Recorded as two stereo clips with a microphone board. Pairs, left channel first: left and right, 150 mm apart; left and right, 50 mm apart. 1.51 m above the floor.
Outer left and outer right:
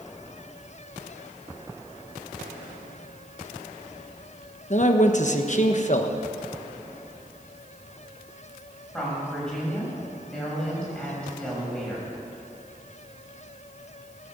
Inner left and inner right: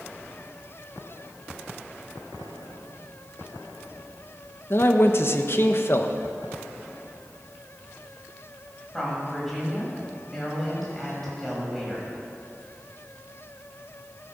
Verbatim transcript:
Then I went to see King Philip. From Virginia, Maryland, and Delaware.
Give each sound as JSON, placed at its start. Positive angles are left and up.
{"t": 4.7, "sound": "a man speaking", "side_deg": 55, "distance_m": 1.2}
{"t": 8.9, "sound": "a woman speaking", "side_deg": 5, "distance_m": 7.0}